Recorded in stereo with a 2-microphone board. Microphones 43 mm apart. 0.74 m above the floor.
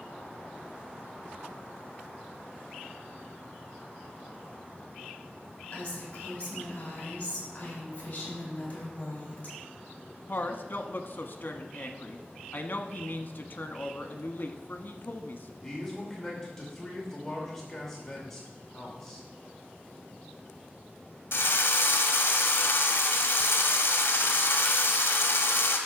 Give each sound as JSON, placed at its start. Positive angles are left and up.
{"t": 5.7, "sound": "a woman speaking", "side_deg": 30, "distance_m": 5.0}
{"t": 10.3, "sound": "a woman speaking", "side_deg": 50, "distance_m": 0.9}
{"t": 15.6, "sound": "a man speaking", "side_deg": 10, "distance_m": 2.0}
{"t": 21.3, "sound": "a drill", "side_deg": 60, "distance_m": 1.2}